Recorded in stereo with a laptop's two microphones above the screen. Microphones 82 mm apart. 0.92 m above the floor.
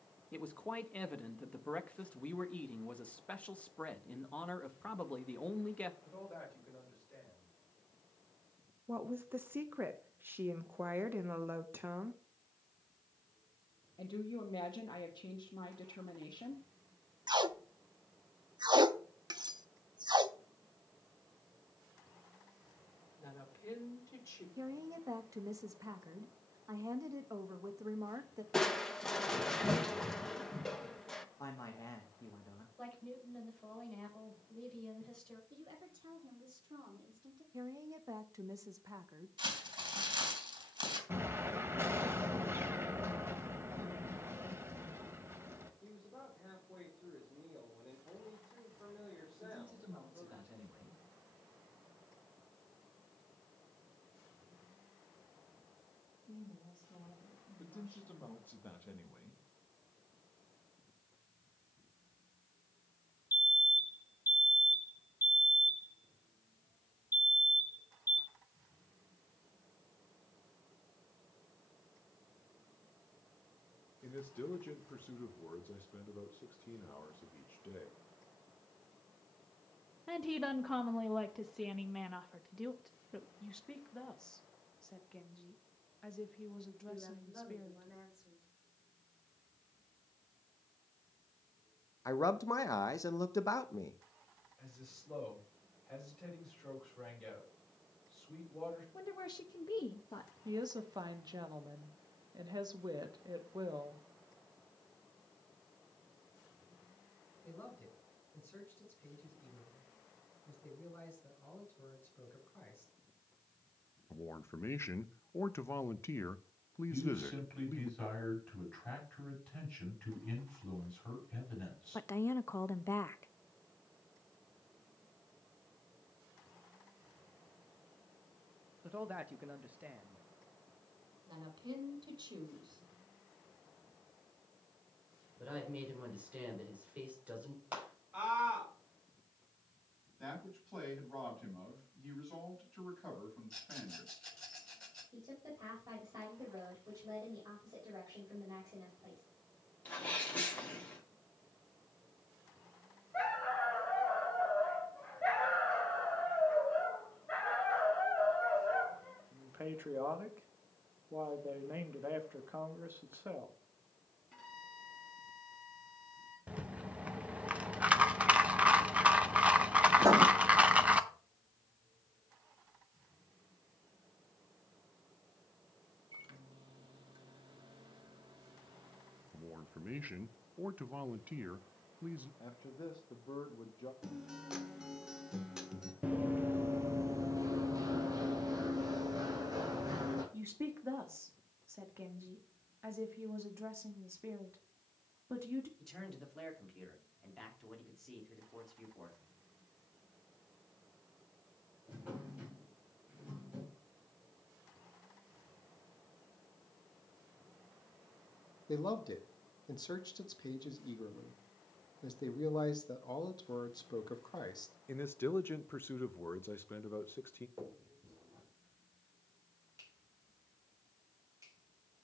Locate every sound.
0.3 s a man speaking: 15° left (ahead or behind), 0.8 m
6.0 s a man speaking: 20° left (ahead or behind), 3.5 m
8.9 s a woman speaking: 25° right (ahead or behind), 0.7 m
14.0 s a woman speaking: 65° left (ahead or behind), 1.3 m
17.3 s tape being pulled: 65° right (ahead or behind), 0.6 m
19.3 s cutlery clinking: 60° right (ahead or behind), 0.6 m
23.2 s a woman speaking: 35° left (ahead or behind), 3 m
24.6 s a woman speaking: 45° right (ahead or behind), 1.3 m
28.5 s crushing: 5° left (ahead or behind), 1.1 m
31.4 s a man speaking: 40° left (ahead or behind), 1.2 m
32.8 s a woman speaking: 10° left (ahead or behind), 3.5 m
35.5 s a woman speaking: 75° right (ahead or behind), 2.5 m
37.5 s a woman speaking: 45° right (ahead or behind), 0.9 m
39.4 s crumpling: 80° right, 3.5 m
41.1 s an explosion: 30° right (ahead or behind), 1.1 m
45.8 s a man speaking: 5° right (ahead or behind), 2.5 m
49.4 s a man speaking: 20° right (ahead or behind), 6 m
56.3 s a woman speaking: 30° left (ahead or behind), 2 m
57.6 s a man speaking: 20° left (ahead or behind), 1.3 m
63.3 s a fire alarm: 50° left (ahead or behind), 2 m
74.0 s a man speaking: 20° left (ahead or behind), 0.9 m
80.1 s a woman speaking: centre (ahead or behind), 0.8 m
83.4 s a woman speaking: 10° left (ahead or behind), 1.0 m
86.9 s a woman speaking: 5° right (ahead or behind), 4 m
92.0 s a man speaking: 45° left (ahead or behind), 0.5 m
94.6 s a man speaking: 5° left (ahead or behind), 5.5 m
99.0 s a woman speaking: 55° left (ahead or behind), 1.0 m
100.5 s a woman speaking: 55° right (ahead or behind), 1.3 m
107.4 s a man speaking: 25° left (ahead or behind), 5 m
114.1 s a man speaking: 30° left (ahead or behind), 0.5 m
116.9 s a man speaking: 10° left (ahead or behind), 6 m
121.9 s a woman speaking: 35° left (ahead or behind), 0.6 m
128.8 s a man speaking: 20° right (ahead or behind), 0.5 m
131.3 s a woman speaking: 65° right (ahead or behind), 3 m
135.4 s a woman speaking: 20° right (ahead or behind), 3.5 m
137.7 s a scream: 20° right (ahead or behind), 4.5 m
140.2 s a man speaking: centre (ahead or behind), 6 m
143.5 s a rattle: 10° left (ahead or behind), 4 m
145.1 s a woman speaking: 45° right (ahead or behind), 4 m
149.8 s a sneeze: 20° left (ahead or behind), 2.5 m
153.1 s a dog barking: 15° left (ahead or behind), 1.5 m
159.3 s a man speaking: 30° right (ahead or behind), 1.0 m
164.3 s a violin: 10° left (ahead or behind), 2.5 m
166.5 s a rattle: 15° right (ahead or behind), 0.6 m
170.0 s writing: 40° right (ahead or behind), 1.2 m
176.1 s a microwave: 80° right, 1.3 m
179.3 s a man speaking: 20° right (ahead or behind), 0.5 m
182.4 s a man speaking: 65° left (ahead or behind), 1.3 m
184.0 s a guitar: 10° right (ahead or behind), 1.2 m
186.0 s running footsteps: 15° right (ahead or behind), 0.9 m; by 190.2 s 55° right (ahead or behind), 2.5 m
190.3 s a woman speaking: 35° right (ahead or behind), 1.3 m
195.8 s a man speaking: 5° left (ahead or behind), 2.5 m
201.9 s a drawer: 20° right (ahead or behind), 3.5 m
208.7 s a man speaking: 55° left (ahead or behind), 1.2 m
214.9 s a man speaking: 30° left (ahead or behind), 0.6 m
217.6 s a finger snap: 45° right (ahead or behind), 3.5 m